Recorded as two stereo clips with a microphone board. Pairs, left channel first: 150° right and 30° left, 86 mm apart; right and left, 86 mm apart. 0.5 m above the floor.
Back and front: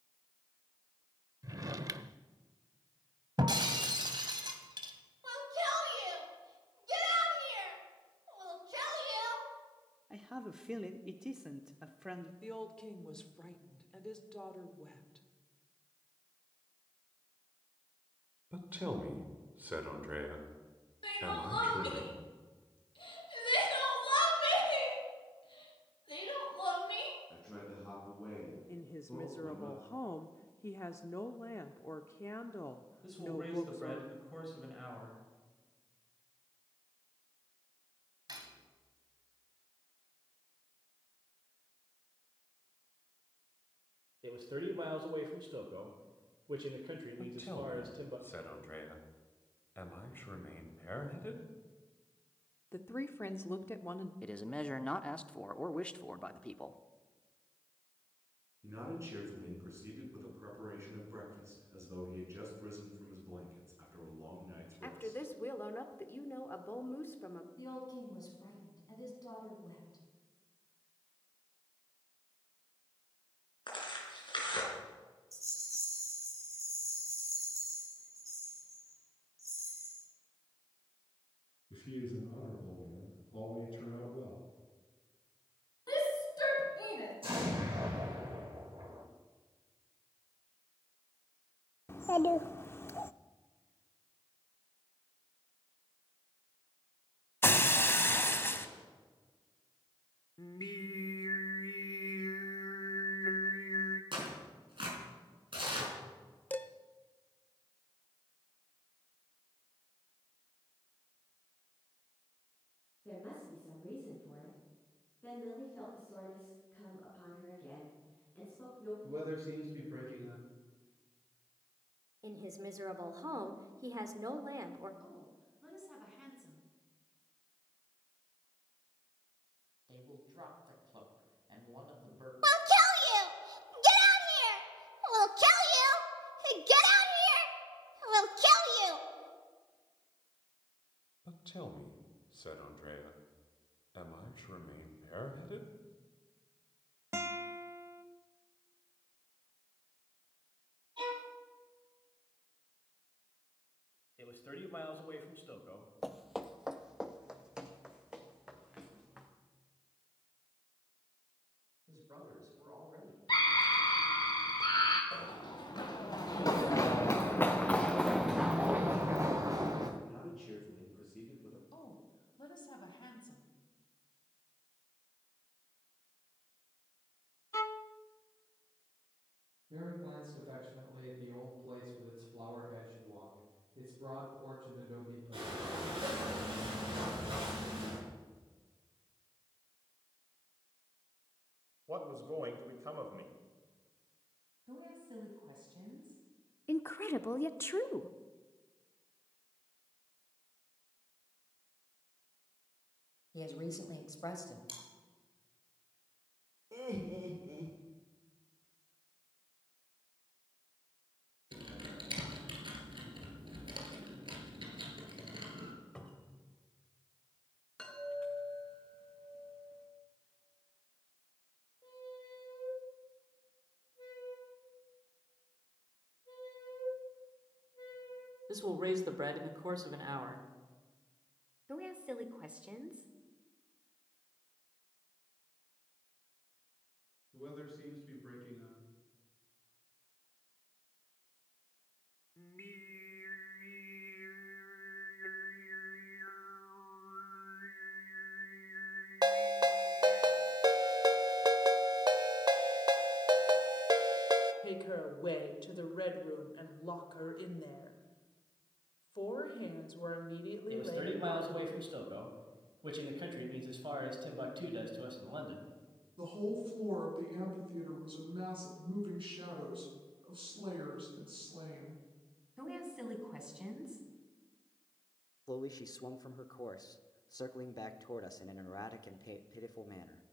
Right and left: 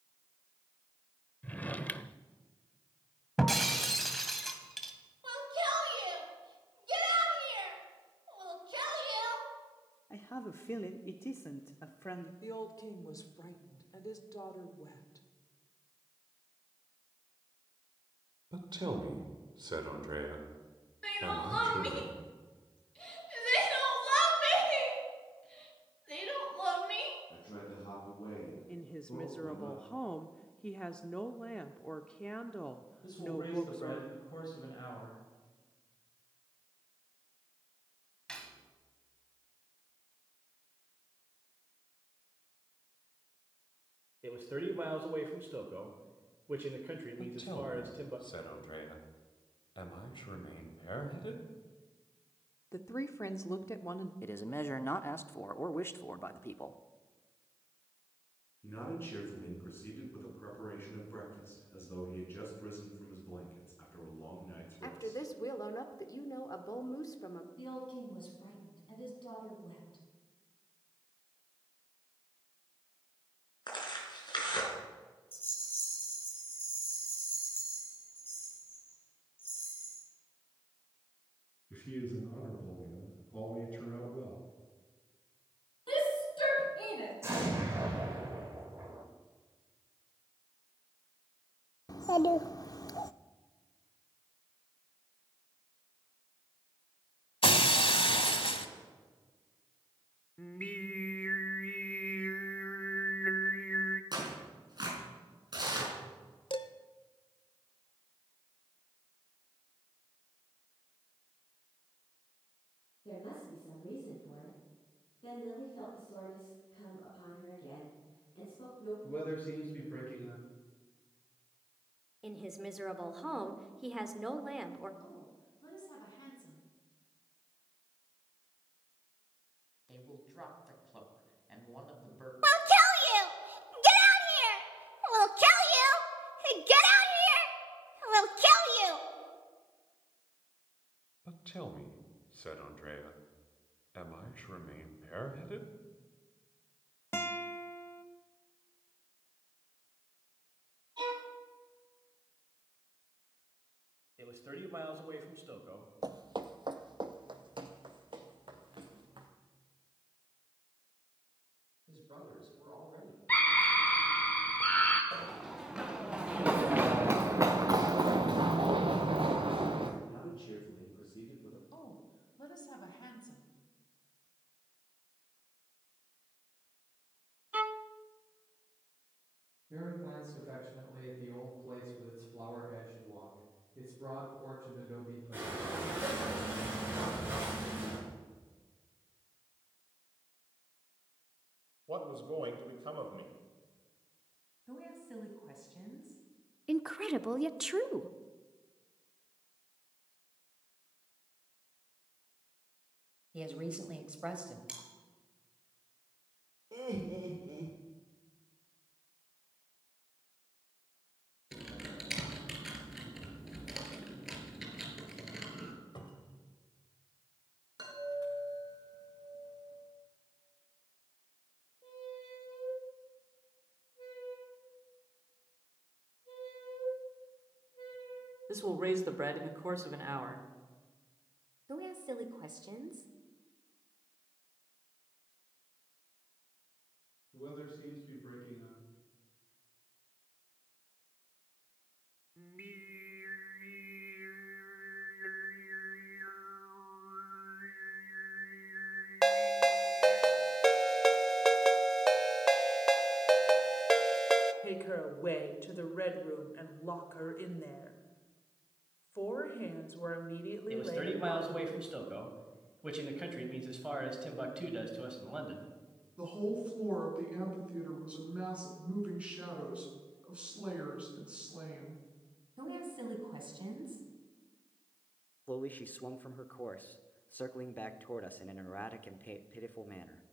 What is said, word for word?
I have a feeling it isn't a friend. The old king was frightened, and his daughter wept. But tell me, said Andrea, they don't love me. They don't love me. They don't love me. I tried to hop away. In his oh, miserable oh, home, he has no lamp or candle. This will no raise the bread in the course of an hour. It was thirty miles away from Stokoe, which in the country means as far as Timbuktu, said Andrea. Am I to remain bareheaded? The three friends looked at one another. It is a measure not asked for or wished for by the people. He nodded cheerfully and proceeded with the preparation of breakfast, as though he had just risen from his blankets after a long night's rest. After this, we'll own up that you know a bull moose from a... The old king was frightened, and his daughter wept. If he is an honorable man, all may turn out well. Mister Peanut! I do. There must be some reason for it. Then Lily felt the soreness come upon her again, and spoke no... The weather seems to be breaking up. In his miserable home, he has no lamp or... Oh, let us have a hansom. They will drop the cloak, and one of the birds... We'll kill you! Get out here! We'll kill you! Get out here! We'll kill you! But tell me, said Andrea, am I to remain bareheaded? It was thirty miles away from Stokoe. His brothers were all ready. He nodded cheerfully and proceeded with a... Oh, let us have a hansom. Mary glanced affectionately at the old place with its flower-edged walk, its broad porch of adobe brick. What was going to become of me? Don't we ask silly questions? Incredible yet true. He has recently expressed it. This will raise the bread in the course of an hour. Don't we ask silly questions? The weather seems to be breaking up. Take her away to the Red Room and lock her in there. Four hands were immediately laid. It was thirty miles away from Stokoe, which in the country means as far as Timbuktu does to us in London. The whole floor of the amphitheater was a mass of moving shadows of slayers and slain. Don't we ask silly questions? Slowly she swung from her course, circling back toward us in an erratic and pitiful manner.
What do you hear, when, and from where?
1.4 s a drawer: 20° right, 0.6 m
3.4 s breaking glass: straight ahead, 2 m
5.2 s a shout: 70° left, 3.5 m
10.1 s a man speaking: 50° right, 0.9 m
12.4 s a woman speaking: 70° right, 1.7 m
18.5 s a man speaking: 95° left, 2 m
21.0 s crying: 165° right, 4.5 m
27.3 s a man speaking: 70° right, 5.5 m
28.7 s a woman speaking: 160° right, 0.7 m
33.0 s a man speaking: 60° right, 3 m
38.3 s cutlery clinking: 10° right, 2.5 m
44.2 s a man speaking: 30° left, 1.5 m
47.2 s a man speaking: 85° right, 2.5 m
52.7 s a woman speaking: 110° right, 1.0 m
54.2 s a man speaking: 85° right, 0.7 m
58.6 s a man speaking: 25° right, 7 m
64.8 s a woman speaking: 95° right, 1.5 m
67.6 s a woman speaking: 105° right, 5.5 m
73.7 s tearing paper: 120° right, 5 m
75.3 s a rattle: 25° right, 9 m
81.7 s a man speaking: 165° right, 7 m
85.9 s a shout: 105° right, 6 m
87.2 s an explosion: 30° left, 7.5 m
91.9 s a child speaking: 100° right, 0.5 m
97.4 s breaking glass: 85° right, 0.9 m
100.4 s singing: 160° right, 1.0 m
104.1 s tearing paper: 50° left, 5.5 m
106.5 s dishes clattering: 80° right, 1.0 m
113.0 s a woman speaking: 80° right, 6 m
119.0 s a man speaking: 20° right, 10 m
122.2 s a woman speaking: 5° left, 1.5 m
125.0 s a woman speaking: 55° right, 6 m
129.9 s a man speaking: straight ahead, 4.5 m
132.4 s a shout: 30° left, 1.0 m
141.2 s a man speaking: 165° right, 2 m
147.1 s a guitar: 30° right, 0.8 m
151.0 s a violin: 55° left, 3.5 m
154.2 s a man speaking: 145° left, 2.5 m
156.0 s footsteps: 120° left, 0.9 m; by 159.3 s 110° left, 3.5 m
161.9 s a woman speaking: 80° left, 9 m
163.3 s a scream: 155° right, 1.3 m
165.1 s running footsteps: straight behind, 5 m; by 169.9 s 75° left, 3.5 m
170.0 s a man speaking: 60° right, 10 m
171.7 s a woman speaking: 125° right, 3 m
177.5 s a violin: 160° left, 0.7 m
179.7 s a man speaking: 25° left, 8 m
185.3 s breathing: 25° left, 9 m
191.9 s a man speaking: 80° left, 2 m
194.7 s a woman speaking: 5° left, 2.5 m
196.7 s a woman speaking: 170° left, 0.8 m
203.3 s a woman speaking: 165° left, 2.5 m
204.7 s chewing: 10° left, 4.5 m
206.7 s laughter: 70° left, 1.6 m
211.5 s typing on a keyboard: 5° left, 4 m
215.9 s a cupboard door: 70° right, 2.5 m
217.8 s a chime: 130° left, 3.5 m
221.8 s a squeak: 110° right, 6.5 m
228.5 s a man speaking: 45° left, 1.7 m
231.7 s a woman speaking: 105° left, 1.3 m
237.3 s a man speaking: 60° right, 8 m
242.4 s singing: 155° left, 1.3 m
249.2 s a ringtone: 5° right, 1.1 m
254.6 s a woman speaking: 150° right, 2 m
260.7 s a man speaking: 10° left, 3 m
266.2 s a woman speaking: 15° left, 6.5 m
272.6 s a woman speaking: 110° left, 4 m
275.5 s a man speaking: 150° right, 1.0 m